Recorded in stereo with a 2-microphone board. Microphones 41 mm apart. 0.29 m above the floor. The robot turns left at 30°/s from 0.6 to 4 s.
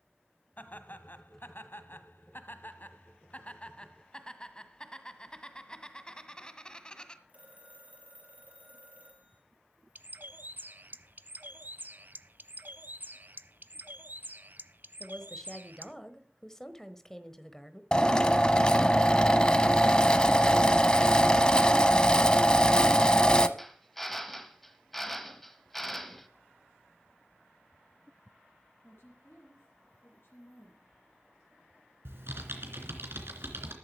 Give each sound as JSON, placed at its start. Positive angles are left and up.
{"t": 0.6, "sound": "laughter", "azimuth_deg": 125, "distance_m": 1.5}
{"t": 7.3, "sound": "a phone ringing", "side_deg": -35, "distance_m": 4.5}
{"t": 9.9, "sound": "a bird", "side_deg": -50, "distance_m": 0.6}
{"t": 15.0, "sound": "a woman speaking", "side_deg": 10, "distance_m": 1.2}
{"t": 17.9, "sound": "a drill", "side_deg": 20, "distance_m": 0.8}
{"t": 23.6, "sound": "a drill", "side_deg": 0, "distance_m": 1.3}
{"t": 28.8, "sound": "a woman speaking", "side_deg": 60, "distance_m": 3.5}
{"t": 32.0, "sound": "typing on a keyboard", "side_deg": -70, "distance_m": 2.5}